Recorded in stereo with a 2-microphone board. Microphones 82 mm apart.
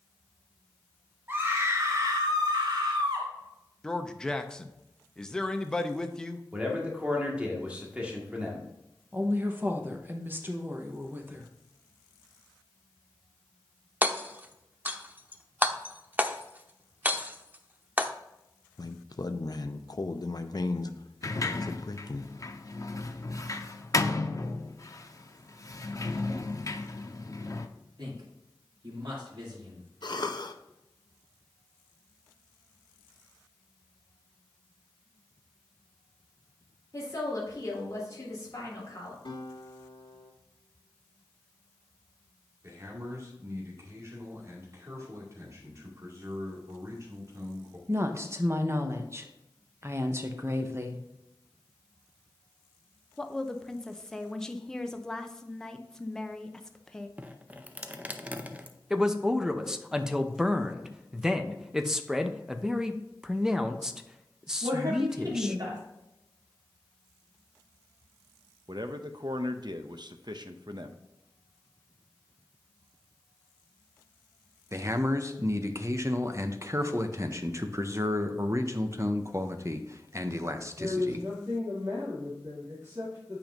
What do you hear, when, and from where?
1.3 s a scream: 25° right (ahead or behind), 1.6 m; by 3.3 s 60° right (ahead or behind), 1.7 m
3.8 s a man speaking: 10° left (ahead or behind), 0.6 m
6.5 s a man speaking: 15° right (ahead or behind), 1.7 m
9.1 s a woman speaking: 25° right (ahead or behind), 0.9 m
14.0 s hammering: 20° right (ahead or behind), 0.6 m
18.8 s a man speaking: 50° left (ahead or behind), 0.6 m
21.2 s a sliding door: 45° left (ahead or behind), 0.5 m
28.0 s a man speaking: 75° right (ahead or behind), 2.5 m
30.0 s a cough: 60° left (ahead or behind), 0.7 m
36.9 s a woman speaking: 45° left (ahead or behind), 3 m
39.2 s a guitar: 85° left, 1.8 m
42.6 s a man speaking: 40° right (ahead or behind), 2 m
47.9 s a woman speaking: 35° right (ahead or behind), 0.7 m
53.2 s a woman speaking: 5° left (ahead or behind), 0.6 m
57.2 s dripping: 20° right (ahead or behind), 0.5 m
58.9 s a man speaking: 5° right (ahead or behind), 0.6 m
64.6 s a woman speaking: 55° right (ahead or behind), 2.5 m
68.7 s a man speaking: 60° right (ahead or behind), 0.5 m
74.7 s a man speaking: 35° right (ahead or behind), 0.6 m
80.8 s a woman speaking: 35° right (ahead or behind), 2 m